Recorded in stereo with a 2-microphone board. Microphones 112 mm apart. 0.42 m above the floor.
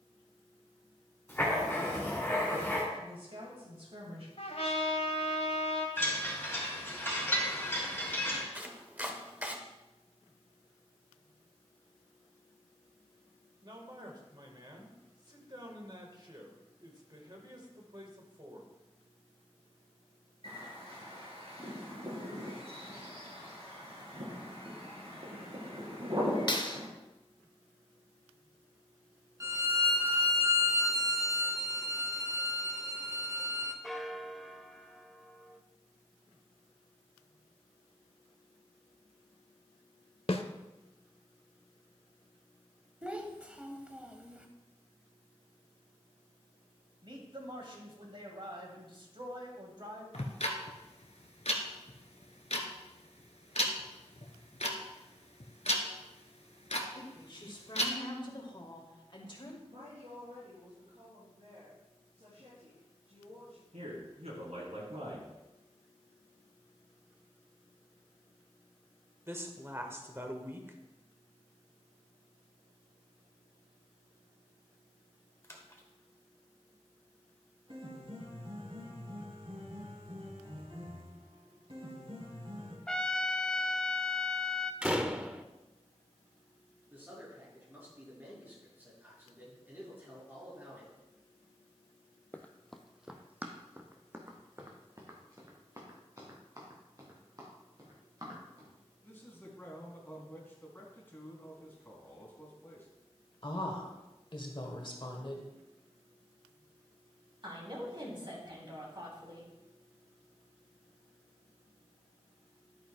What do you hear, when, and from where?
1.3 s writing: 15° left (ahead or behind), 2.5 m
2.9 s a woman speaking: 60° right (ahead or behind), 1.8 m
4.4 s a trumpet: 65° left (ahead or behind), 1.5 m
6.0 s a chime: 20° left (ahead or behind), 3 m
8.6 s chopping: 15° right (ahead or behind), 1.0 m
13.6 s a man speaking: 40° right (ahead or behind), 1.8 m
20.4 s a bird: 55° right (ahead or behind), 3.5 m
26.5 s a clap: 40° left (ahead or behind), 0.8 m
29.4 s a violin: 30° right (ahead or behind), 1.4 m
33.8 s a bell: centre (ahead or behind), 0.7 m
40.3 s a snare drum: 60° left (ahead or behind), 0.6 m
43.0 s a child speaking: 10° right (ahead or behind), 1.1 m
47.0 s a man speaking: 45° right (ahead or behind), 2.5 m
50.1 s ticking: 75° left (ahead or behind), 1.4 m
56.9 s a woman speaking: 45° left (ahead or behind), 1.9 m
59.7 s a woman speaking: 80° right, 5.5 m
63.7 s a man speaking: 75° right (ahead or behind), 4 m
69.3 s a woman speaking: 20° right (ahead or behind), 1.2 m
75.4 s a splash: 25° left (ahead or behind), 1.5 m
77.7 s a piano: 55° right (ahead or behind), 2.5 m
82.9 s a trumpet: 10° left (ahead or behind), 0.9 m
84.8 s a door slam: 10° right (ahead or behind), 0.6 m
86.9 s a man speaking: 15° right (ahead or behind), 5.5 m
92.3 s running footsteps: 20° left (ahead or behind), 0.7 m; by 98.7 s 35° right (ahead or behind), 5 m
99.0 s a man speaking: 20° left (ahead or behind), 3.5 m
103.4 s a woman speaking: 50° left (ahead or behind), 1.6 m
107.4 s a woman speaking: 45° right (ahead or behind), 3.5 m